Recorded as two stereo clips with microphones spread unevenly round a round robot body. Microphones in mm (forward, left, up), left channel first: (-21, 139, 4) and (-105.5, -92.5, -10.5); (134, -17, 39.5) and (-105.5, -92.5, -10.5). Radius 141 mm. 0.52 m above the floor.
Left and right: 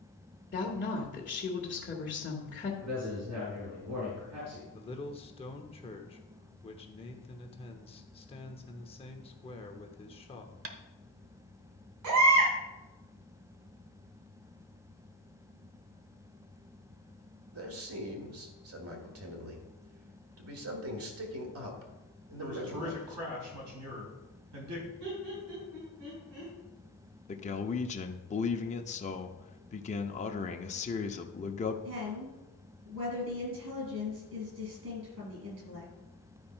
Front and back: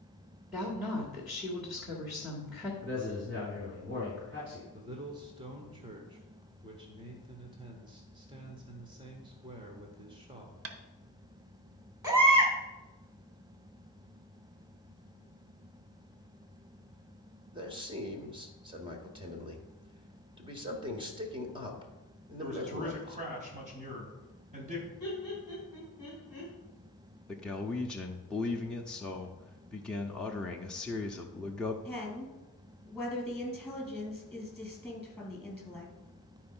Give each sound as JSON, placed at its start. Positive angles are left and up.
{"t": 0.5, "sound": "a woman speaking", "azimuth_deg": 125, "distance_m": 1.7}
{"t": 2.8, "sound": "a man speaking", "azimuth_deg": -110, "distance_m": 5.5}
{"t": 4.7, "sound": "a man speaking", "azimuth_deg": 135, "distance_m": 1.1}
{"t": 10.7, "sound": "tapping", "azimuth_deg": -140, "distance_m": 1.0}
{"t": 12.0, "sound": "a baby crying", "azimuth_deg": -85, "distance_m": 3.0}
{"t": 17.5, "sound": "a man speaking", "azimuth_deg": -100, "distance_m": 1.6}
{"t": 22.4, "sound": "a man speaking", "azimuth_deg": -105, "distance_m": 4.0}
{"t": 25.0, "sound": "laughter", "azimuth_deg": -80, "distance_m": 5.0}
{"t": 27.3, "sound": "a man speaking", "azimuth_deg": 120, "distance_m": 0.8}
{"t": 31.9, "sound": "a woman speaking", "azimuth_deg": -70, "distance_m": 4.0}